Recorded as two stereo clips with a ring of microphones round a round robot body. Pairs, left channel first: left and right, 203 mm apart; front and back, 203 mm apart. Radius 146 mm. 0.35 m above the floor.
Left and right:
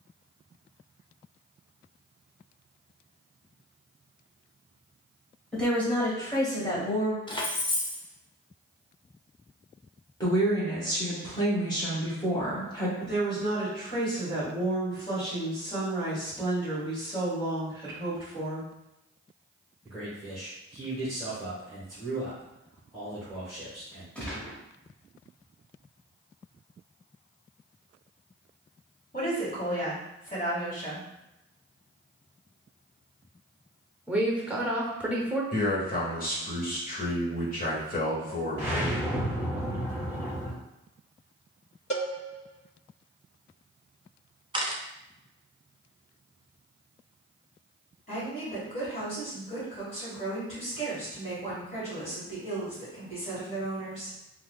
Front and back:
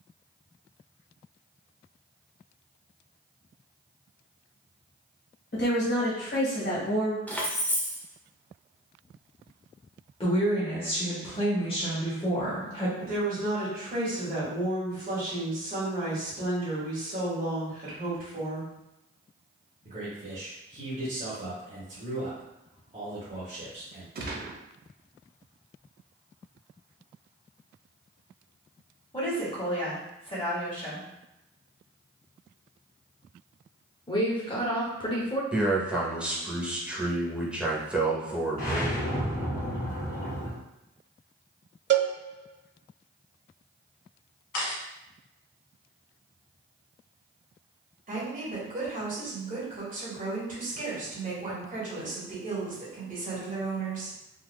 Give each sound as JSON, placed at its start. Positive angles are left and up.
{"t": 5.5, "sound": "a woman speaking", "azimuth_deg": 5, "distance_m": 1.8}
{"t": 7.3, "sound": "keys jangling", "azimuth_deg": 70, "distance_m": 0.6}
{"t": 10.2, "sound": "a woman speaking", "azimuth_deg": 40, "distance_m": 1.2}
{"t": 13.0, "sound": "a woman speaking", "azimuth_deg": 155, "distance_m": 2.0}
{"t": 19.9, "sound": "a man speaking", "azimuth_deg": 180, "distance_m": 1.3}
{"t": 24.1, "sound": "a gunshot", "azimuth_deg": 175, "distance_m": 0.6}
{"t": 29.1, "sound": "a woman speaking", "azimuth_deg": 55, "distance_m": 1.9}
{"t": 34.1, "sound": "a woman speaking", "azimuth_deg": -20, "distance_m": 0.8}
{"t": 35.5, "sound": "a man speaking", "azimuth_deg": 100, "distance_m": 1.1}
{"t": 38.6, "sound": "a whoosh", "azimuth_deg": -20, "distance_m": 1.6}
{"t": 41.9, "sound": "a cowbell", "azimuth_deg": 155, "distance_m": 1.0}
{"t": 44.5, "sound": "a camera shutter", "azimuth_deg": -20, "distance_m": 1.0}
{"t": 48.1, "sound": "a woman speaking", "azimuth_deg": 145, "distance_m": 1.7}